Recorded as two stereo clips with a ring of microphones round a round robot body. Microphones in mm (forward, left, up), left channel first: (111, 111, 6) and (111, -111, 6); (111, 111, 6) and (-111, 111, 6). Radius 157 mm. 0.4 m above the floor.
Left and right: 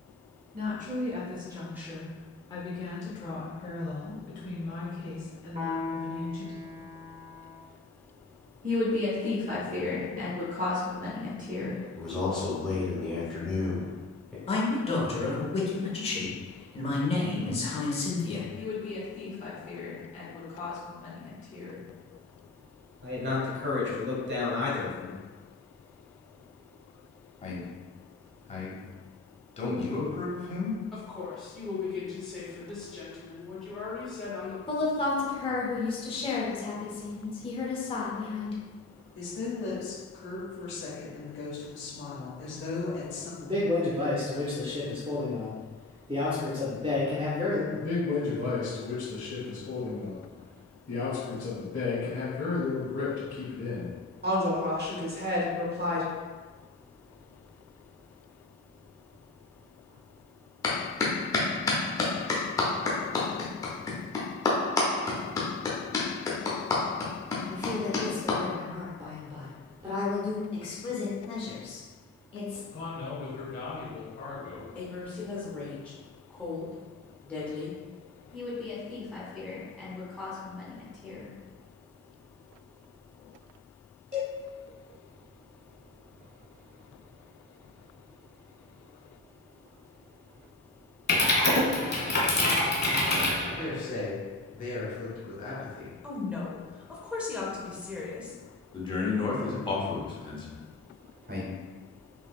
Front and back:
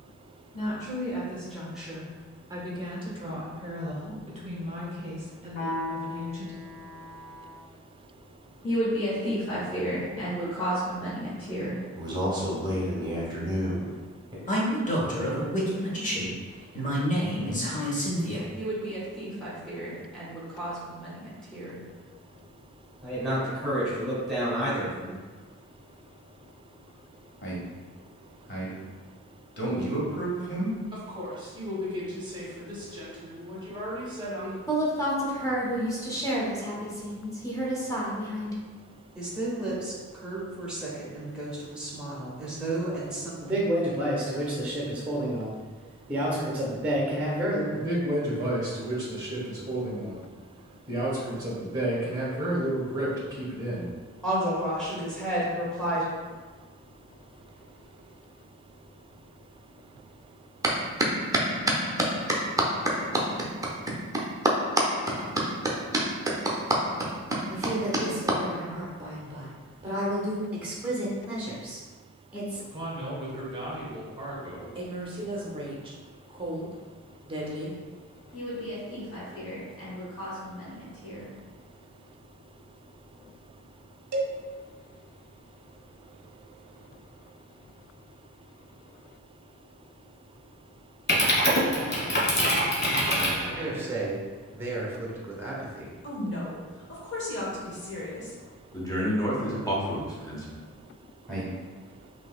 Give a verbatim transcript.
Naturally, at this juncture, I began to draw a parallel between my case and that of an agent. He would be a thief, I fear, and would cause many a tear. It was also late in the afternoon. I'm the daughter of a wicked magician, and my name is Hyacinthia. He would be a thief, I fear, and would cause many a tear. I had not the courage to look down either of them. I... I... Don't you approve of him? Of course, you will begin to say for this gentleman what you already said on the... Full of thoughts of her who used to share his happy scenes, he heard a sigh behind. His thin lips curved for a second, and the ghost would smile, as though at some... Big wind device to which the ship is holding on. The outskirts of the bay can have further... Big wind device to which the ship is holding on. The outskirts of the bay can have very little grip to keep it in. Enjolras shook his head and replied, exquisite pleasures. It's unknown with her valuable cargo. A merciless rage, cold, deadly. He would be a thief, I fear, and would cause many a tear. I dare say they are afflicted with apathy. Oh no, of course he ought to be serious. The journey north is awfully expensive. I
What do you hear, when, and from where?
0.5 s a woman speaking: 65° right, 1.1 m; by 6.5 s 125° left, 2.5 m
5.5 s a piano: 45° right, 1.7 m
8.6 s a woman speaking: 60° right, 1.0 m
12.0 s a man speaking: 175° left, 1.1 m
14.5 s a man speaking: 40° left, 1.5 m
18.5 s a woman speaking: 85° left, 1.5 m
23.0 s a man speaking: 90° right, 1.3 m
27.4 s a man speaking: 35° left, 1.7 m
30.9 s a woman speaking: 175° left, 1.2 m
34.7 s a woman speaking: 60° left, 0.9 m
39.1 s a woman speaking: 95° left, 1.2 m
43.4 s a man speaking: 105° right, 0.8 m
47.7 s a man speaking: 110° left, 1.7 m
54.2 s a woman speaking: 85° right, 1.0 m
60.6 s a clap: 140° left, 0.7 m
67.5 s a woman speaking: 125° right, 0.8 m
70.5 s a woman speaking: 110° left, 1.1 m
72.7 s a man speaking: 125° left, 1.7 m
74.8 s a woman speaking: 165° left, 0.8 m
78.3 s a woman speaking: 10° right, 1.9 m
84.1 s a cowbell: 160° right, 0.6 m
91.1 s typing on a keyboard: 45° left, 1.4 m
93.5 s a man speaking: 110° left, 1.2 m
96.0 s a woman speaking: 5° right, 1.2 m
98.7 s a man speaking: 55° left, 1.0 m
101.3 s a man speaking: 85° right, 1.1 m